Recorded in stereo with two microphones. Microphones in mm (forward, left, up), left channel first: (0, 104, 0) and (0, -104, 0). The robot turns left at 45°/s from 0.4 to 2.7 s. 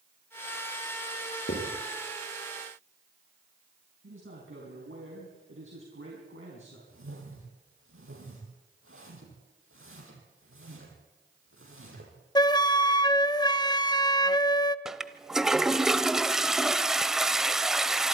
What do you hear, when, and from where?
1.5 s writing: 70° left (ahead or behind), 9 m; by 1.7 s 65° left (ahead or behind), 9 m
4.0 s a man speaking: 75° right (ahead or behind), 5 m
6.9 s a whoosh: 85° right, 6 m
12.3 s a flute: 20° left (ahead or behind), 0.6 m
14.8 s a toilet flushing: centre (ahead or behind), 0.7 m